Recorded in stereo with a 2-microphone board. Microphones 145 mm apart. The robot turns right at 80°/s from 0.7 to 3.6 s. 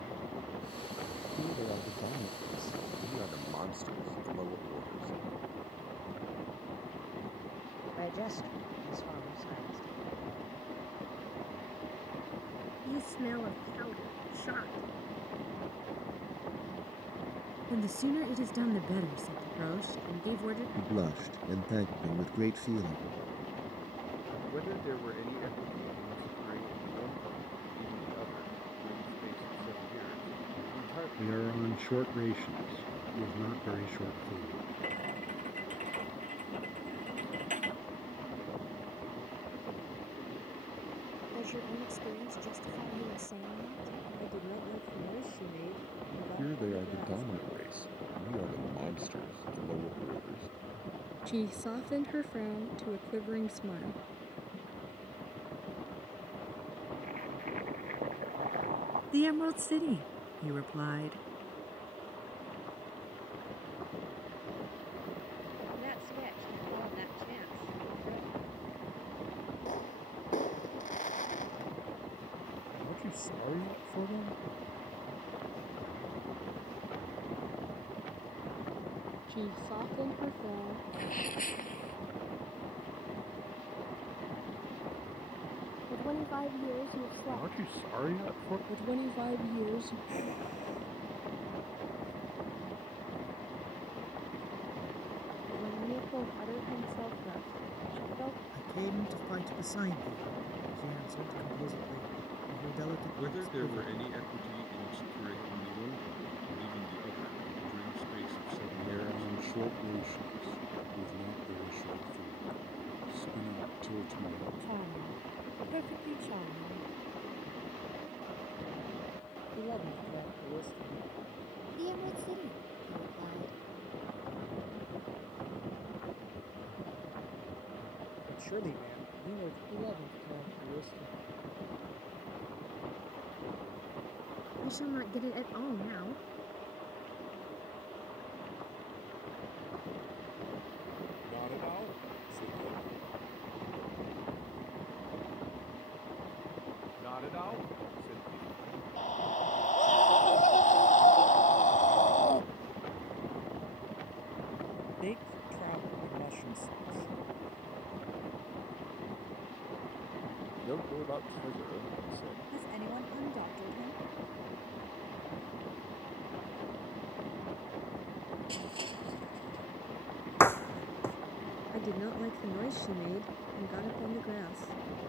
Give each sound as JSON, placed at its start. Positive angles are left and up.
{"t": 1.4, "sound": "a man speaking", "azimuth_deg": 45}
{"t": 8.0, "sound": "a man speaking", "side_deg": 25}
{"t": 12.8, "sound": "a woman speaking", "side_deg": 20}
{"t": 17.7, "sound": "a woman speaking", "side_deg": -20}
{"t": 20.8, "sound": "a man speaking", "side_deg": -25}
{"t": 24.5, "sound": "a man speaking", "side_deg": 20}
{"t": 31.2, "sound": "a man speaking", "side_deg": 10}
{"t": 34.7, "sound": "a rattle", "side_deg": -65}
{"t": 41.3, "sound": "a woman speaking", "side_deg": -20}
{"t": 44.2, "sound": "a woman speaking", "side_deg": 75}
{"t": 46.4, "sound": "a man speaking", "side_deg": -10}
{"t": 51.3, "sound": "a woman speaking", "side_deg": -5}
{"t": 57.0, "sound": "boiling", "side_deg": -75}
{"t": 59.1, "sound": "a woman speaking", "side_deg": -15}
{"t": 65.8, "sound": "a woman speaking", "side_deg": -75}
{"t": 69.7, "sound": "a pop", "side_deg": 70}
{"t": 72.8, "sound": "a man speaking", "side_deg": 80}
{"t": 79.3, "sound": "a woman speaking", "side_deg": -35}
{"t": 80.9, "sound": "a sneeze", "side_deg": 85}
{"t": 85.9, "sound": "a woman speaking", "side_deg": 10}
{"t": 87.3, "sound": "a man speaking", "side_deg": -15}
{"t": 88.7, "sound": "a woman speaking", "side_deg": -35}
{"t": 90.1, "sound": "breathing", "side_deg": 60}
{"t": 95.5, "sound": "a woman speaking", "side_deg": 5}
{"t": 98.5, "sound": "a man speaking", "side_deg": 25}
{"t": 103.2, "sound": "a man speaking", "side_deg": 5}
{"t": 108.8, "sound": "a man speaking", "side_deg": -45}
{"t": 114.6, "sound": "a woman speaking", "side_deg": -65}
{"t": 119.5, "sound": "a man speaking", "side_deg": 35}
{"t": 121.8, "sound": "a woman speaking", "side_deg": -70}
{"t": 128.3, "sound": "a man speaking", "side_deg": 75}
{"t": 129.7, "sound": "a man speaking", "side_deg": -40}
{"t": 134.6, "sound": "a woman speaking", "side_deg": 25}
{"t": 141.2, "sound": "a man speaking", "side_deg": 65}
{"t": 147.0, "sound": "a man speaking", "side_deg": 10}
{"t": 149.0, "sound": "a scream", "side_deg": 65}
{"t": 155.0, "sound": "a woman speaking", "side_deg": 70}
{"t": 160.6, "sound": "a man speaking", "side_deg": 10}
{"t": 162.5, "sound": "a woman speaking", "side_deg": -80}
{"t": 168.5, "sound": "crushing", "side_deg": -40}
{"t": 170.4, "sound": "a door slam", "side_deg": 15}
{"t": 171.7, "sound": "a woman speaking", "side_deg": 25}